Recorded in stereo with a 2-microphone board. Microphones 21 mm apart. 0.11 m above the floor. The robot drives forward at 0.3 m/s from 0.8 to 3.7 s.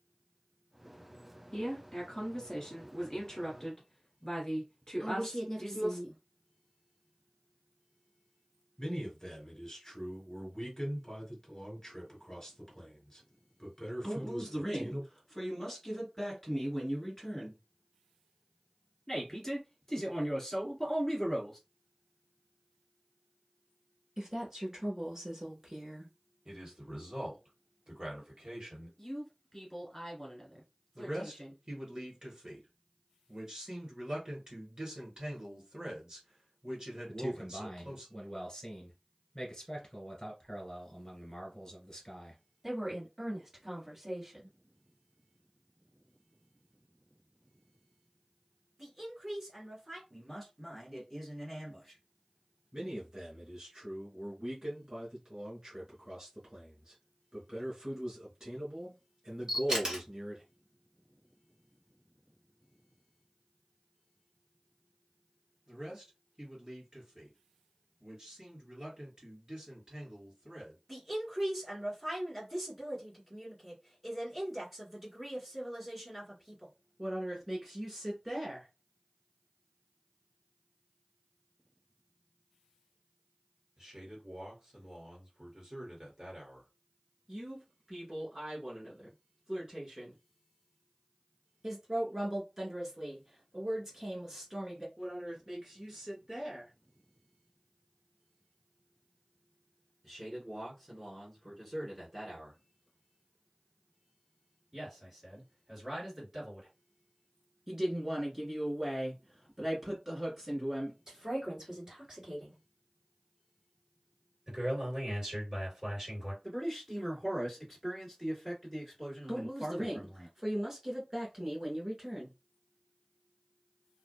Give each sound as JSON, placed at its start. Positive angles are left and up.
{"t": 1.5, "sound": "a woman speaking", "side_deg": 30, "distance_m": 1.3}
{"t": 5.0, "sound": "a woman speaking", "side_deg": 20, "distance_m": 1.2}
{"t": 8.8, "sound": "a man speaking", "side_deg": 20, "distance_m": 1.5}
{"t": 14.0, "sound": "a woman speaking", "side_deg": 20, "distance_m": 1.7}
{"t": 19.1, "sound": "a man speaking", "side_deg": 20, "distance_m": 1.6}
{"t": 24.2, "sound": "a woman speaking", "side_deg": -25, "distance_m": 1.2}
{"t": 26.4, "sound": "a man speaking", "side_deg": -40, "distance_m": 1.9}
{"t": 29.0, "sound": "a man speaking", "side_deg": 15, "distance_m": 1.2}
{"t": 30.9, "sound": "a man speaking", "side_deg": -35, "distance_m": 1.5}
{"t": 37.1, "sound": "a man speaking", "side_deg": 20, "distance_m": 1.5}
{"t": 42.6, "sound": "a woman speaking", "side_deg": -20, "distance_m": 1.9}
{"t": 48.8, "sound": "a woman speaking", "side_deg": -15, "distance_m": 1.2}
{"t": 50.1, "sound": "a man speaking", "side_deg": -5, "distance_m": 1.7}
{"t": 52.7, "sound": "a man speaking", "side_deg": -25, "distance_m": 1.3}
{"t": 59.5, "sound": "a camera shutter", "side_deg": -35, "distance_m": 2.0}
{"t": 65.7, "sound": "a man speaking", "side_deg": -35, "distance_m": 2.0}
{"t": 70.9, "sound": "a woman speaking", "side_deg": -5, "distance_m": 1.5}
{"t": 77.0, "sound": "a woman speaking", "side_deg": -15, "distance_m": 1.2}
{"t": 83.8, "sound": "a man speaking", "side_deg": -40, "distance_m": 1.6}
{"t": 87.3, "sound": "a man speaking", "side_deg": -25, "distance_m": 1.2}
{"t": 91.6, "sound": "a woman speaking", "side_deg": -20, "distance_m": 1.2}
{"t": 95.0, "sound": "a woman speaking", "side_deg": -25, "distance_m": 1.6}
{"t": 100.0, "sound": "a man speaking", "side_deg": 5, "distance_m": 1.5}
{"t": 104.7, "sound": "a man speaking", "side_deg": -20, "distance_m": 2.0}
{"t": 107.7, "sound": "a woman speaking", "side_deg": -20, "distance_m": 1.6}
{"t": 111.1, "sound": "a woman speaking", "side_deg": -25, "distance_m": 2.0}
{"t": 114.5, "sound": "a man speaking", "side_deg": -30, "distance_m": 2.0}
{"t": 116.4, "sound": "a man speaking", "side_deg": -5, "distance_m": 1.9}
{"t": 119.3, "sound": "a woman speaking", "side_deg": -25, "distance_m": 1.1}